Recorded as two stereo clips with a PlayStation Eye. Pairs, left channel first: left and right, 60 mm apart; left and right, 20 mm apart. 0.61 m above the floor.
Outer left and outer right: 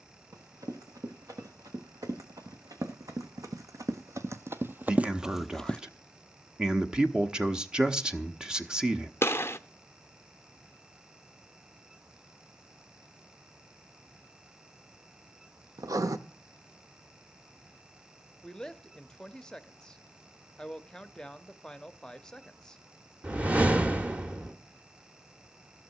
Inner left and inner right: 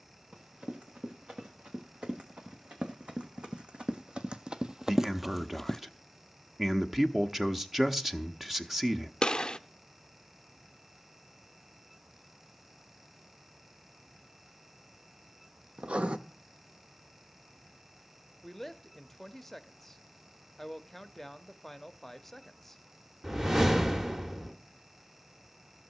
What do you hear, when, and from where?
0.3 s running footsteps: 80° right, 3 m; by 5.8 s 20° left (ahead or behind), 0.7 m
4.9 s a man speaking: 15° right (ahead or behind), 0.8 m
9.2 s a gunshot: 40° left (ahead or behind), 0.5 m
15.8 s writing: 75° right (ahead or behind), 0.7 m
18.4 s a woman speaking: 10° left (ahead or behind), 0.7 m
23.2 s a whoosh: 25° right (ahead or behind), 0.9 m